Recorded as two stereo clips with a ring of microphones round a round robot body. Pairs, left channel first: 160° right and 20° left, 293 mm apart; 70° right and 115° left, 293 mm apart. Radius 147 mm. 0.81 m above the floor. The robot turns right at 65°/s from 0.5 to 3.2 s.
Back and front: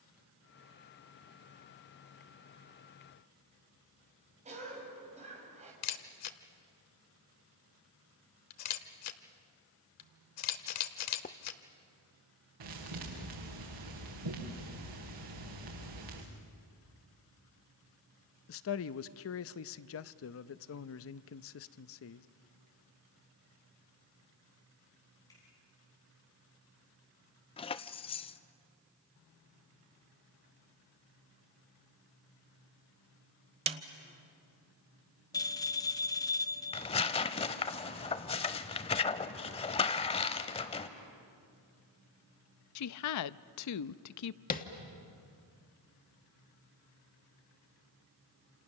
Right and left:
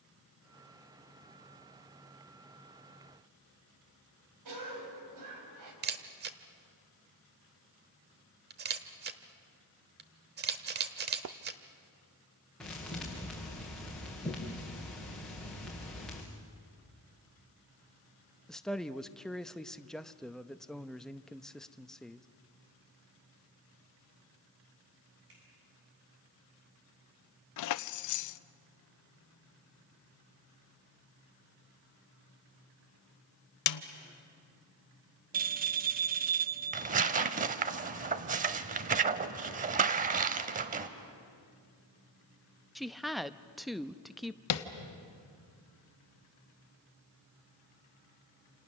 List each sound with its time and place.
4.5 s a cough: 90° left, 5 m
5.8 s a camera shutter: 170° left, 1.1 m
11.2 s a splash: 140° left, 0.6 m
12.6 s a thud: 20° left, 4 m
18.5 s a man speaking: 155° right, 0.6 m
25.3 s a finger snap: 125° left, 8 m
27.6 s keys jangling: 85° right, 0.5 m
33.7 s a snare drum: 45° right, 0.9 m
35.3 s a bell: 135° left, 0.5 m
36.7 s tearing paper: 150° left, 0.7 m
42.8 s a woman speaking: 160° right, 0.5 m
44.5 s tapping: 95° right, 1.1 m